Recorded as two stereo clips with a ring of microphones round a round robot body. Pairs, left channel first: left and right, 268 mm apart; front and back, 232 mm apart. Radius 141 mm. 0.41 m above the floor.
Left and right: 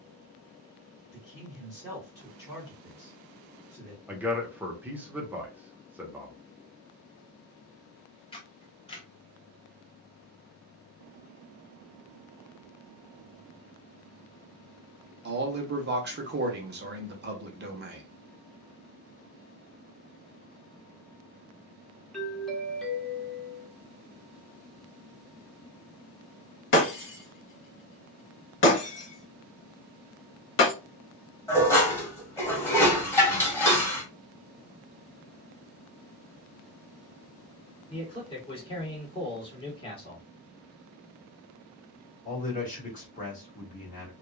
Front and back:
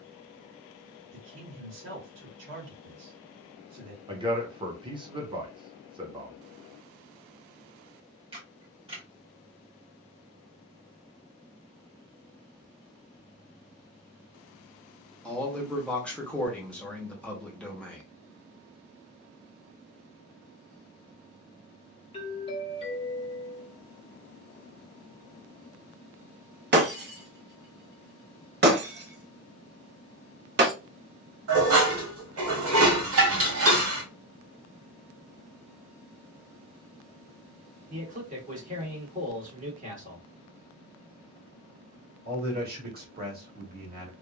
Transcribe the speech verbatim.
The king himself took charge of this, so that... I got it for a piece of advice, said Bob. All LibriVox recordings are in the public domain. The ecliptic was carrying poles from Newcastle. All that I should express would be inadequate.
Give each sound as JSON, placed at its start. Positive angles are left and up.
{"t": 1.1, "sound": "a man speaking", "azimuth_deg": 180, "distance_m": 1.8}
{"t": 4.1, "sound": "a man speaking", "azimuth_deg": -160, "distance_m": 0.9}
{"t": 8.3, "sound": "a camera shutter", "azimuth_deg": 140, "distance_m": 1.2}
{"t": 15.2, "sound": "a man speaking", "azimuth_deg": -80, "distance_m": 0.9}
{"t": 22.1, "sound": "a doorbell", "azimuth_deg": 5, "distance_m": 1.3}
{"t": 26.7, "sound": "breaking glass", "azimuth_deg": 135, "distance_m": 1.1}
{"t": 31.5, "sound": "dishes clattering", "azimuth_deg": 170, "distance_m": 1.6}
{"t": 37.9, "sound": "a man speaking", "azimuth_deg": 150, "distance_m": 1.8}
{"t": 42.2, "sound": "a man speaking", "azimuth_deg": 145, "distance_m": 1.7}